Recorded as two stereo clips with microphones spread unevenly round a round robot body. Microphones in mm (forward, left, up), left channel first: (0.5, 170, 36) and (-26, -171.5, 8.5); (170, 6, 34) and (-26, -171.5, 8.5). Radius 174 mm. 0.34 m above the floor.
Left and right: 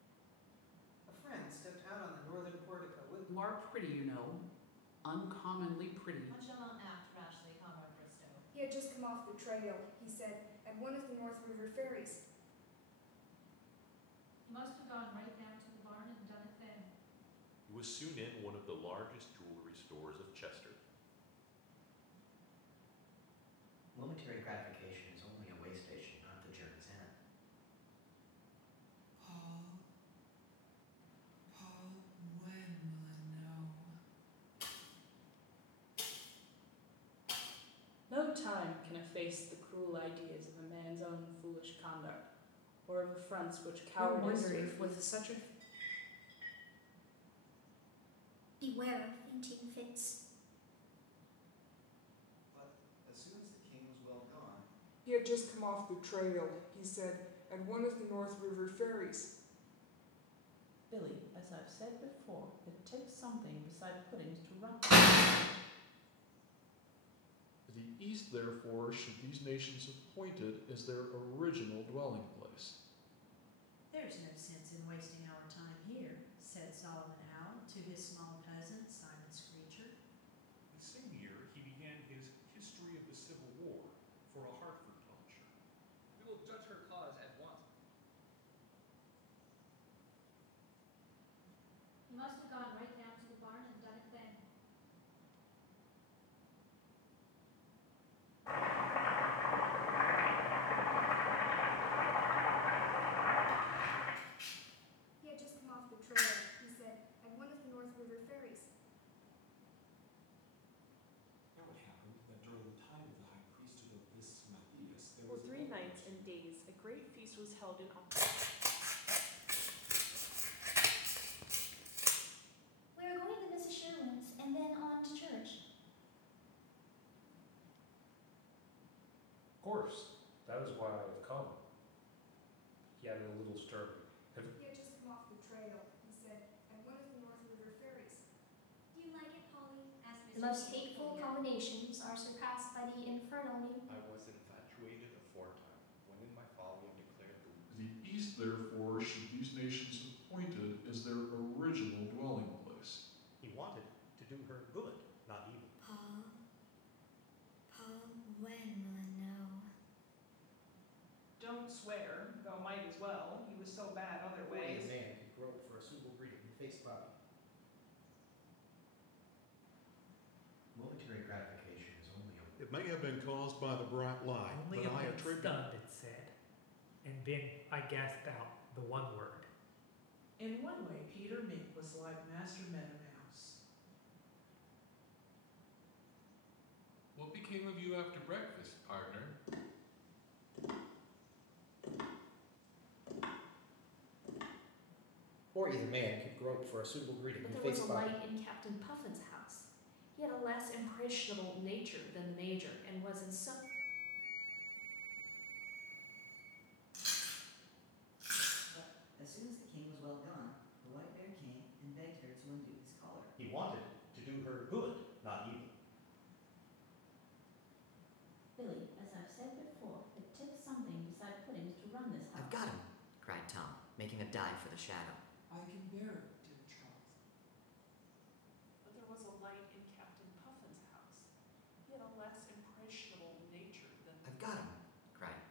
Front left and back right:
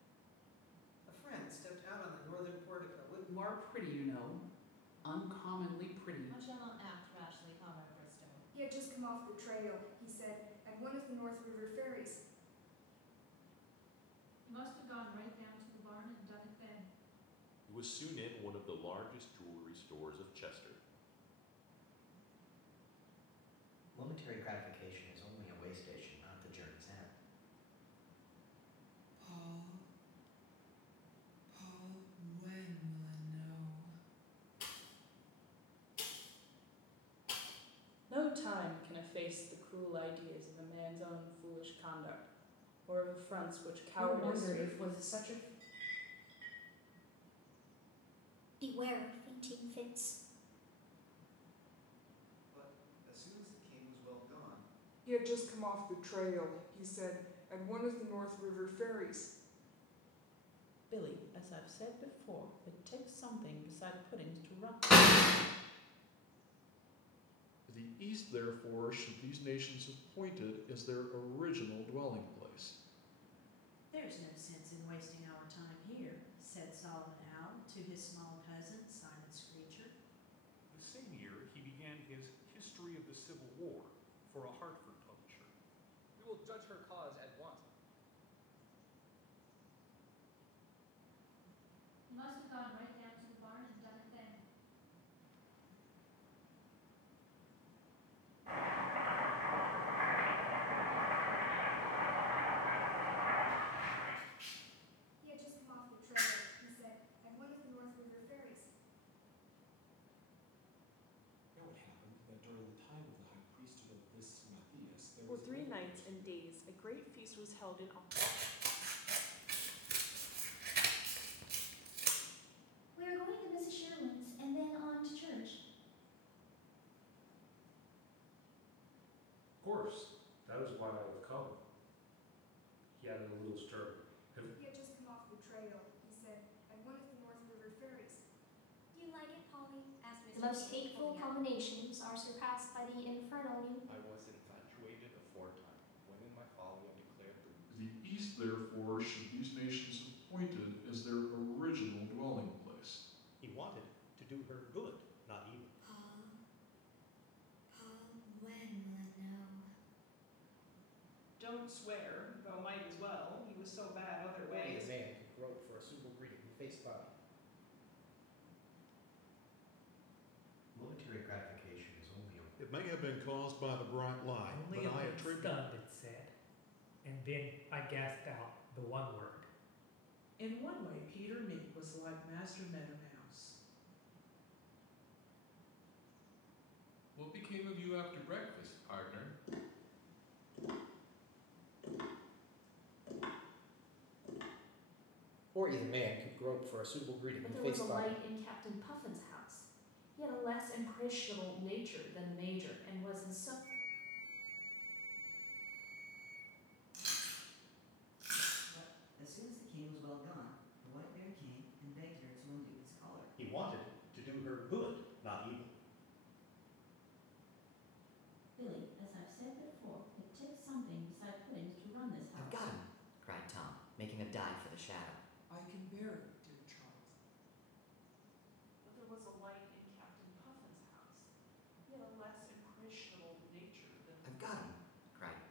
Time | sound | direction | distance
1.1 | a man speaking | 10° right | 3 m
3.3 | a woman speaking | 75° left | 1.3 m
6.3 | a woman speaking | 70° right | 3 m
8.5 | a woman speaking | 155° right | 1.7 m
14.4 | a woman speaking | 120° right | 4 m
17.7 | a man speaking | 15° right | 1.0 m
23.9 | a man speaking | 30° right | 3.5 m
29.2 | a woman speaking | 90° right | 2.5 m
34.6 | a pop | 20° left | 2.5 m
38.1 | a woman speaking | 135° right | 1.1 m
44.0 | a woman speaking | 120° left | 1.4 m
45.6 | a clink | 140° right | 3.5 m
48.6 | a woman speaking | 100° right | 1.2 m
52.5 | a man speaking | 120° right | 3 m
55.1 | a woman speaking | 140° left | 1.2 m
60.9 | a woman speaking | 20° right | 1.6 m
64.8 | a door slam | 45° right | 3 m
67.7 | a man speaking | 15° left | 0.9 m
73.9 | a woman speaking | 45° left | 1.8 m
80.7 | a man speaking | 45° right | 1.3 m
86.2 | a man speaking | 75° right | 1.2 m
92.1 | a woman speaking | 145° right | 1.7 m
98.5 | chopping | 165° left | 2 m
105.2 | a woman speaking | 175° left | 3.5 m
111.6 | a man speaking | 95° right | 2 m
115.3 | a woman speaking | 35° right | 0.8 m
118.1 | scissors | 170° right | 0.6 m
123.0 | a woman speaking | 70° left | 1.6 m
129.6 | a man speaking | 170° right | 1.8 m
134.6 | a woman speaking | 10° left | 3 m
138.9 | a woman speaking | 40° right | 2.5 m
140.3 | a woman speaking | 30° left | 2.5 m
143.9 | a man speaking | 125° right | 1.4 m
147.7 | a man speaking | 50° left | 2.5 m
153.4 | a man speaking | 5° left | 1.0 m
155.8 | a woman speaking | 175° left | 1.4 m
161.4 | a woman speaking | 15° right | 4 m
164.5 | a man speaking | 105° right | 1.1 m
170.7 | a man speaking | 20° right | 4 m
172.6 | a man speaking | 50° left | 0.9 m
174.5 | a man speaking | 80° left | 1.2 m
180.4 | a woman speaking | 10° right | 2.0 m
187.2 | a man speaking | 50° left | 1.8 m
189.5 | tapping | 70° left | 1.8 m
195.6 | a man speaking | 130° right | 1.0 m
197.4 | a woman speaking | 115° left | 1.5 m
203.6 | a flute | 120° right | 0.7 m
206.9 | chewing | 135° right | 2 m
208.7 | a man speaking | 135° right | 4 m
213.4 | a man speaking | 15° right | 1.9 m
218.6 | a woman speaking | 175° right | 3.5 m
222.4 | a man speaking | 95° left | 0.9 m
225.5 | a woman speaking | 35° right | 4 m
228.8 | a woman speaking | 155° left | 2.0 m
234.2 | a man speaking | 50° left | 1.5 m